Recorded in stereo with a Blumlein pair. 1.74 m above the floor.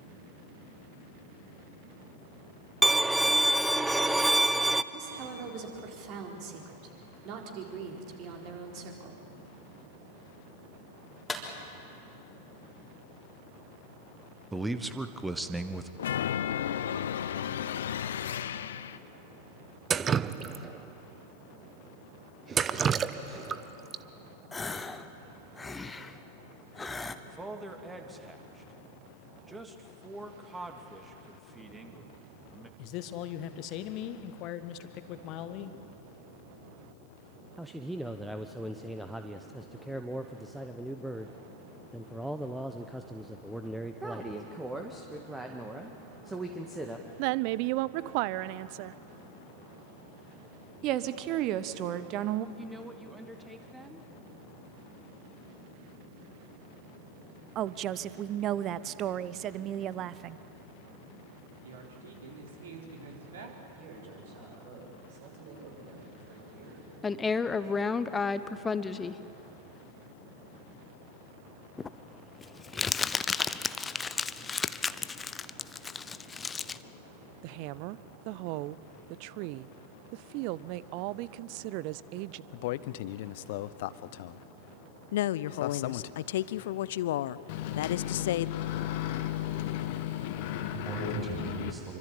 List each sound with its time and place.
2.8 s a violin: 5° right, 0.6 m
4.9 s a woman speaking: 40° right, 4 m
11.3 s a clap: 5° left, 3.5 m
14.5 s a man speaking: 5° right, 1.3 m
16.0 s a chime: 60° left, 0.8 m
19.9 s dripping: 20° right, 0.7 m
24.5 s a gasp: 10° left, 1.1 m
27.2 s a man speaking: 10° right, 3 m
32.8 s a man speaking: 40° left, 1.4 m
37.6 s a man speaking: straight ahead, 0.9 m
44.0 s a woman speaking: 10° right, 1.8 m
47.2 s a woman speaking: 45° right, 0.7 m
50.8 s a woman speaking: 40° right, 1.1 m
52.5 s a woman speaking: 5° right, 2.5 m
57.5 s a woman speaking: 30° right, 0.8 m
61.6 s a man speaking: 60° right, 4 m
63.8 s a man speaking: 50° right, 8 m
67.0 s a woman speaking: 15° left, 1.1 m
71.8 s crumpling: 15° left, 0.6 m
77.4 s a woman speaking: 45° right, 0.6 m
82.5 s a man speaking: 50° left, 0.8 m
85.1 s a woman speaking: 55° left, 0.7 m
87.5 s a microwave: 50° left, 1.3 m
90.7 s a man speaking: 20° right, 9.5 m